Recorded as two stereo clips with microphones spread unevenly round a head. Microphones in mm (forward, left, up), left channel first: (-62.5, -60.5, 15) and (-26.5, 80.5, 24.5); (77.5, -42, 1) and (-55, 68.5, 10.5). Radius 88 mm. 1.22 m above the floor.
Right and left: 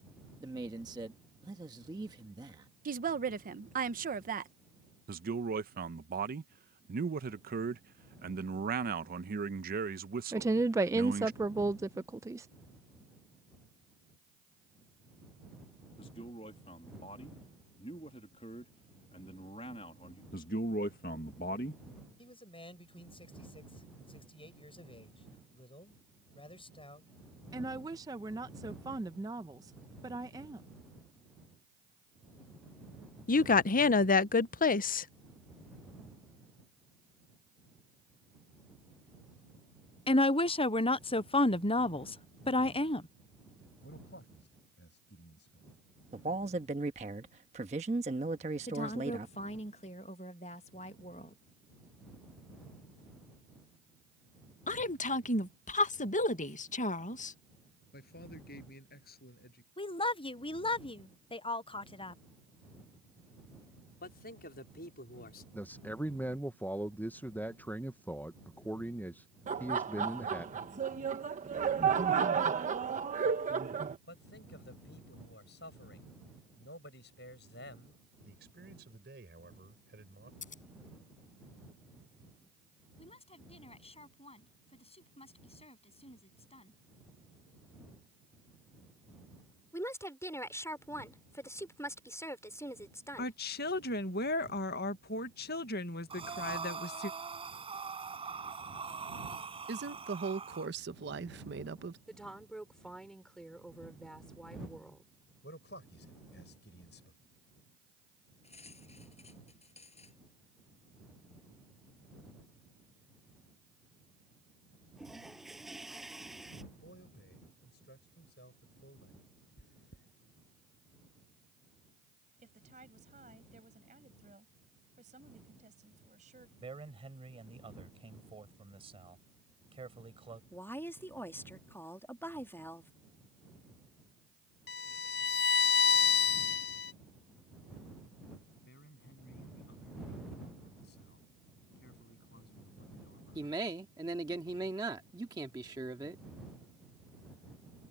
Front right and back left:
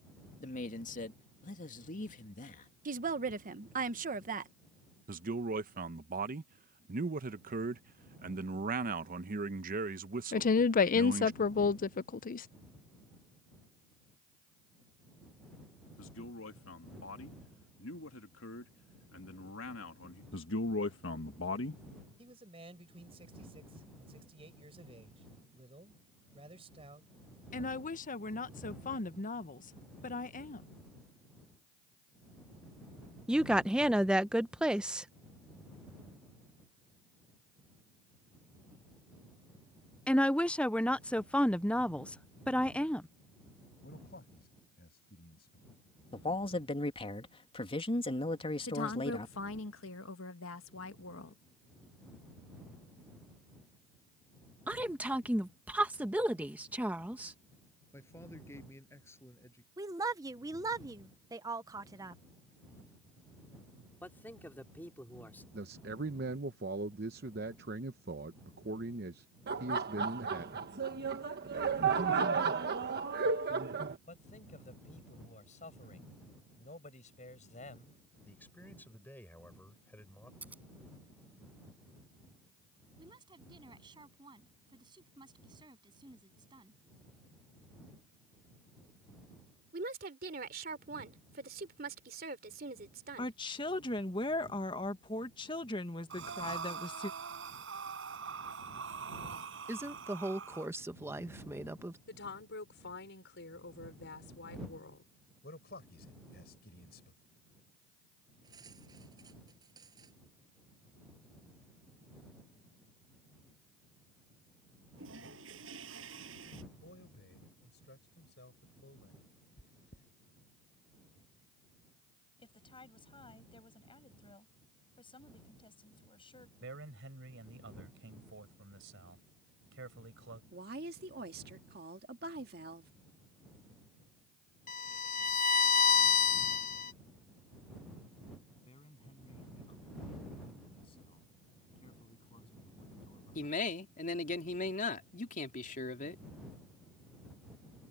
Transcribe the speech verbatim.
The maiden said, "Let us leave him that." He's well rid of him, I am sure of that. As Gilroy found the body, knew what had occurred, and then ran out on hearing Jerry's whistle. Attended by inseparable difficulties. As Gilroy found the body, knew what had occurred, and then ran out on as Gilroy found the body. He was a man between sixty-six and sixty-eight years of age, little, rather stout. And I wish I were not so fond of novels, but I am. You got Hannah that good place. And I wish I were not so fond of novels, but I am. What o'clock is it? Asked Gideon Spiller. The walls had been repaired, provisions and military stores laid up. Fine and clear over a vast white world. I am talking of possibilities, Charles. My father gave me an excellent education. We love you, we love you. They all caught it up. But think of the people who are... Thus every man will follow this or that train of thought according as he has been in the habit. But think of the people who are suffering. Nobody spares them. The experience of the day, however, had admonished... We must have dinner at sharp one, for the soup must be served as soon as it's done. We must have dinner at sharp one, for the soup must be served as soon as it's done. Our children, where are our poor children, was the cry that was... Isn't the whole course of life made up of... The dawn broke fine and clear over a vast wide world. What o'clock is it? Asked Gideon Spiller. The boy obeyed and stretched himself at full length. If the tide was high, there was an added thrill, for some of the contestants were assured... Baron Henry and the other came forth from the cell, carefully cloaked... Why is the oyster called a bivalve? Baron Henry and the other came forth from the cell, carefully closing the door. He may, and then again he may not. You can't be sure of it.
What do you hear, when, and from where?
0.4 s a man speaking: 5° left
2.9 s a woman speaking: 100° left
5.1 s a man speaking: 100° left
10.3 s a woman speaking: straight ahead
16.0 s a man speaking: 45° right
20.3 s a man speaking: 65° right
22.2 s a man speaking: 160° right
27.5 s a woman speaking: 5° left
33.3 s a woman speaking: 135° right
40.1 s a woman speaking: 120° right
43.8 s a man speaking: 80° right
46.1 s a man speaking: 20° left
48.7 s a woman speaking: 50° right
54.7 s a woman speaking: 135° right
57.9 s a man speaking: 115° right
59.8 s a woman speaking: 150° right
64.0 s a man speaking: 120° right
65.5 s a man speaking: straight behind
69.5 s laughter: 110° left
74.1 s a man speaking: 95° right
78.2 s a man speaking: 40° left
80.4 s scissors: 140° right
83.0 s a woman speaking: 155° right
89.7 s a woman speaking: 175° right
93.2 s a woman speaking: 105° right
96.1 s breathing: 125° left
99.7 s a woman speaking: 65° left
102.1 s a woman speaking: 20° right
105.4 s a man speaking: 80° right
108.4 s cutlery clinking: 150° right
115.0 s a toilet flushing: 165° left
116.7 s a man speaking: 75° right
119.6 s chewing: 90° right
122.4 s a woman speaking: 20° left
126.6 s a man speaking: 125° left
130.5 s a woman speaking: straight behind
134.7 s a violin: 90° right
138.6 s a man speaking: 100° right
143.3 s a man speaking: 5° left